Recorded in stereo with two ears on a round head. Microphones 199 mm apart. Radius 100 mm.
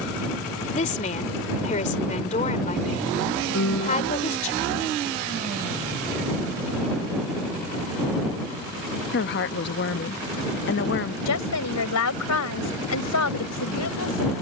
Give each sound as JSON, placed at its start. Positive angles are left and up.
{"t": 0.8, "sound": "a woman speaking", "side_deg": 35}
{"t": 3.5, "sound": "a piano", "side_deg": 65}
{"t": 9.1, "sound": "a woman speaking", "side_deg": 50}
{"t": 11.2, "sound": "a woman speaking", "side_deg": 80}